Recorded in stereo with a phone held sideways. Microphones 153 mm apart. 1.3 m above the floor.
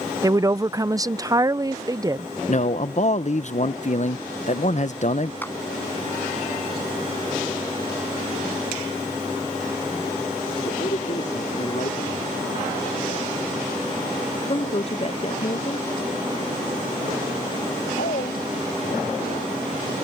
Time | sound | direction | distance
0.2 | a woman speaking | 25° right (ahead or behind) | ?
2.5 | a man speaking | 50° left (ahead or behind) | ?
5.4 | a clap | 10° left (ahead or behind) | ?
10.7 | a man speaking | 55° left (ahead or behind) | ?
14.5 | a woman speaking | 40° left (ahead or behind) | ?
18.0 | a man speaking | 75° left (ahead or behind) | ?